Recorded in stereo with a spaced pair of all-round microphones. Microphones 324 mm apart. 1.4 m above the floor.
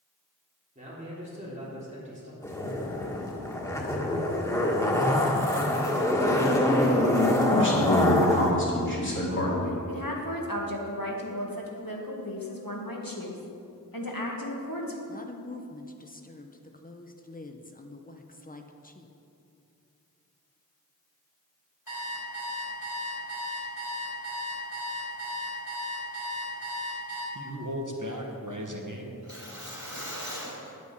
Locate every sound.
0.8 s a man speaking: 20° right (ahead or behind), 3.5 m
2.4 s a zipper: 10° left (ahead or behind), 1.3 m
7.5 s a man speaking: 60° left (ahead or behind), 2.0 m
9.9 s a woman speaking: 80° left, 1.8 m
15.1 s a woman speaking: 25° left (ahead or behind), 0.7 m
21.9 s an alarm clock: 70° left (ahead or behind), 3.5 m
27.4 s a man speaking: 60° right (ahead or behind), 1.3 m
29.2 s a whoosh: 55° right (ahead or behind), 3 m